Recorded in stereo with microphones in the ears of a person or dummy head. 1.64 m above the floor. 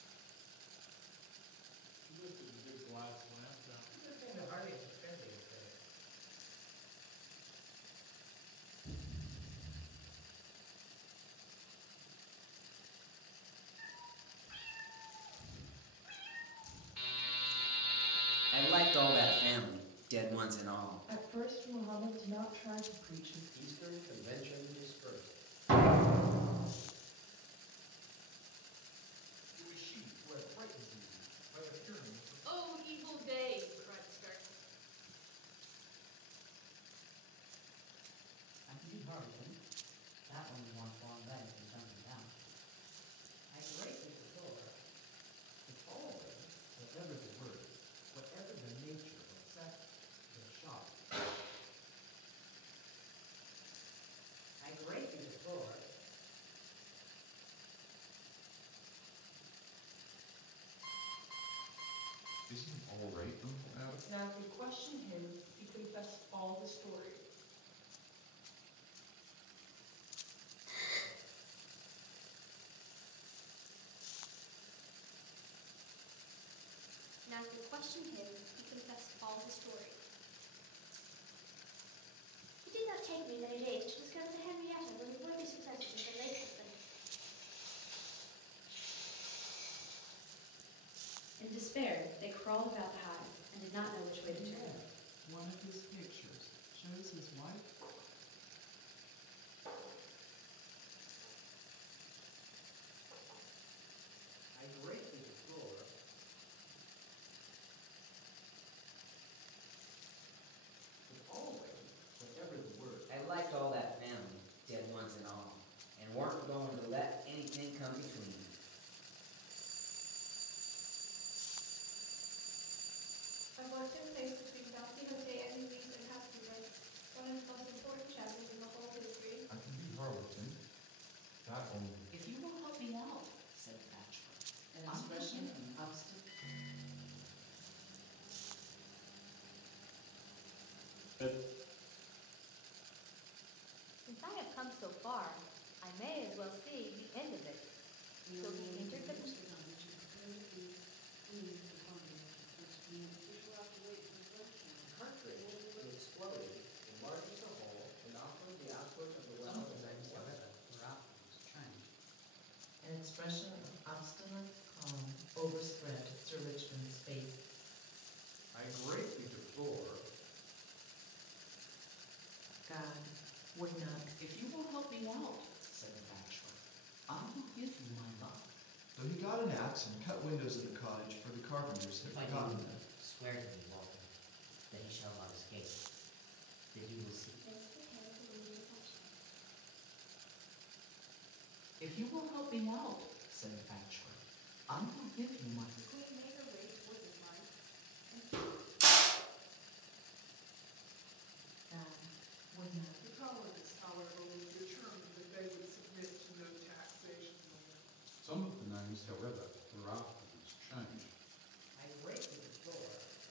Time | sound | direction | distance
2.0 | a man speaking | centre (ahead or behind) | 1.6 m
3.9 | a man speaking | 65° right (ahead or behind) | 1.9 m
8.8 | a thud | 15° right (ahead or behind) | 1.5 m
13.8 | a cat meowing | 15° right (ahead or behind) | 1.1 m
17.0 | a buzzer | centre (ahead or behind) | 1.6 m
18.5 | a man speaking | 75° right (ahead or behind) | 0.6 m
21.1 | a woman speaking | 25° right (ahead or behind) | 1.3 m
23.5 | a man speaking | 50° right (ahead or behind) | 1.0 m
25.7 | a door slam | 70° right (ahead or behind) | 1.9 m
29.6 | a man speaking | 20° right (ahead or behind) | 1.5 m
32.5 | a woman speaking | 60° right (ahead or behind) | 0.9 m
38.7 | a man speaking | 30° right (ahead or behind) | 1.6 m
43.5 | a man speaking | 40° right (ahead or behind) | 0.9 m
45.7 | a man speaking | 10° left (ahead or behind) | 1.5 m
51.1 | a gunshot | 30° right (ahead or behind) | 1.6 m
54.6 | a man speaking | 60° right (ahead or behind) | 1.6 m
60.8 | an alarm clock | centre (ahead or behind) | 1.8 m
62.5 | a man speaking | 60° left (ahead or behind) | 0.6 m
64.1 | a woman speaking | 35° right (ahead or behind) | 1.5 m
70.7 | a gasp | 25° right (ahead or behind) | 1.3 m
77.3 | a woman speaking | 75° right (ahead or behind) | 0.6 m
82.7 | a woman speaking | 55° right (ahead or behind) | 0.9 m
85.8 | a dropped coin | 40° right (ahead or behind) | 2.0 m
91.4 | a woman speaking | 40° left (ahead or behind) | 0.7 m
94.3 | a woman speaking | 75° left (ahead or behind) | 0.9 m
97.8 | a clink | 50° right (ahead or behind) | 1.9 m
104.5 | a man speaking | 80° right | 2.0 m
111.1 | a man speaking | centre (ahead or behind) | 1.0 m
113.1 | a man speaking | 45° right (ahead or behind) | 0.9 m
119.5 | a bell | 70° right (ahead or behind) | 0.5 m
123.6 | a woman speaking | 55° right (ahead or behind) | 1.2 m
129.5 | a man speaking | 25° right (ahead or behind) | 1.5 m
132.1 | a woman speaking | 45° right (ahead or behind) | 1.2 m
134.7 | a woman speaking | 70° right (ahead or behind) | 1.9 m
136.3 | a microwave | 55° left (ahead or behind) | 0.7 m
141.2 | hammering | 45° left (ahead or behind) | 1.0 m
144.1 | a woman speaking | 10° left (ahead or behind) | 0.6 m
148.2 | a woman speaking | 80° right | 1.5 m
153.2 | a woman speaking | 60° right (ahead or behind) | 1.5 m
154.8 | a man speaking | 45° right (ahead or behind) | 1.2 m
159.4 | a man speaking | 50° left (ahead or behind) | 0.7 m
162.8 | a woman speaking | 10° right (ahead or behind) | 1.4 m
168.5 | a man speaking | 75° right (ahead or behind) | 0.8 m
172.7 | a woman speaking | centre (ahead or behind) | 0.6 m
174.2 | a woman speaking | 30° left (ahead or behind) | 0.8 m
179.0 | a man speaking | 60° left (ahead or behind) | 0.9 m
182.0 | a man speaking | 55° right (ahead or behind) | 1.4 m
187.4 | a woman speaking | 75° right (ahead or behind) | 1.6 m
191.8 | a woman speaking | 15° right (ahead or behind) | 1.4 m
195.8 | a woman speaking | 60° right (ahead or behind) | 0.6 m
198.3 | a crack | 80° right | 0.6 m
201.7 | a woman speaking | 25° right (ahead or behind) | 1.6 m
203.0 | a woman speaking | 65° right (ahead or behind) | 1.3 m
208.2 | a man speaking | 20° right (ahead or behind) | 1.1 m
211.8 | a man speaking | 50° right (ahead or behind) | 1.1 m